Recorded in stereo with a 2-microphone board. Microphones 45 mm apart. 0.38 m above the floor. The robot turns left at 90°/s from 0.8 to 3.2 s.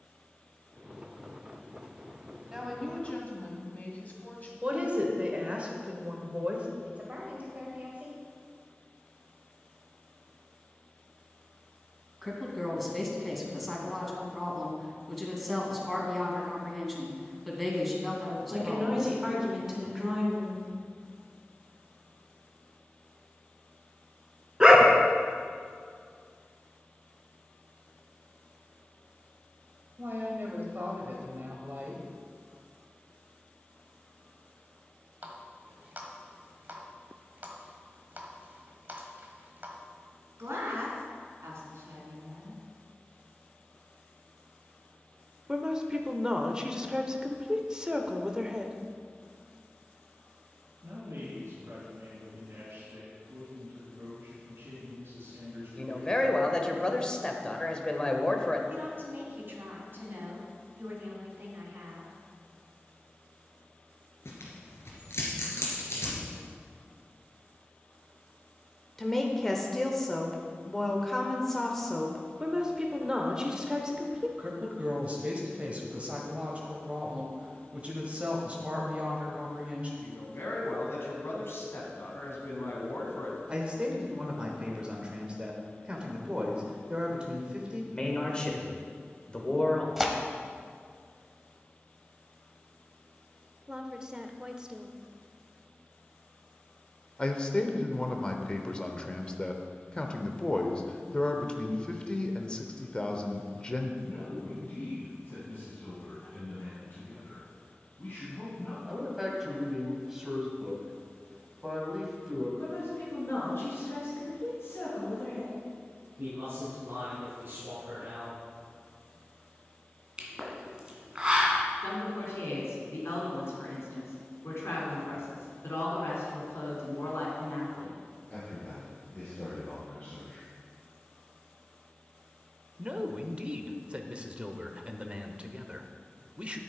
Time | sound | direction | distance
2.5 | a woman speaking | 155° right | 2 m
4.6 | a woman speaking | 30° right (ahead or behind) | 1.6 m
6.9 | a woman speaking | 35° right (ahead or behind) | 1.6 m
12.2 | a woman speaking | centre (ahead or behind) | 2.5 m
18.5 | a woman speaking | 10° right (ahead or behind) | 3 m
24.6 | a dog barking | 20° right (ahead or behind) | 1.5 m
30.0 | a woman speaking | 55° right (ahead or behind) | 2.0 m
35.2 | a running tap | 45° right (ahead or behind) | 1.4 m
40.4 | a woman speaking | 75° right (ahead or behind) | 3.5 m
45.5 | a woman speaking | 20° right (ahead or behind) | 0.9 m
50.8 | a man speaking | 65° right (ahead or behind) | 4 m
55.8 | a man speaking | 20° left (ahead or behind) | 1.2 m
58.7 | a woman speaking | 55° right (ahead or behind) | 2.5 m
64.2 | tearing paper | 75° left (ahead or behind) | 2.5 m
69.0 | a woman speaking | 5° left (ahead or behind) | 0.9 m
72.4 | a woman speaking | 20° right (ahead or behind) | 1.0 m
74.4 | a woman speaking | 30° right (ahead or behind) | 1.5 m
80.0 | a man speaking | 65° left (ahead or behind) | 2.5 m
83.5 | a man speaking | 25° right (ahead or behind) | 1.4 m
87.9 | a man speaking | 20° left (ahead or behind) | 1.6 m
90.0 | tearing paper | 10° right (ahead or behind) | 1.2 m
93.7 | a woman speaking | 20° right (ahead or behind) | 0.8 m
97.2 | a man speaking | 25° left (ahead or behind) | 0.9 m
104.0 | a man speaking | 50° left (ahead or behind) | 2.5 m
108.8 | a man speaking | 10° right (ahead or behind) | 2.5 m
112.6 | a woman speaking | 65° left (ahead or behind) | 4.5 m
116.2 | a man speaking | 50° right (ahead or behind) | 4 m
120.2 | a pop | 20° right (ahead or behind) | 2 m
121.8 | a woman speaking | 75° left (ahead or behind) | 3.5 m
128.3 | a man speaking | 30° left (ahead or behind) | 4.5 m
132.8 | a man speaking | 30° right (ahead or behind) | 0.8 m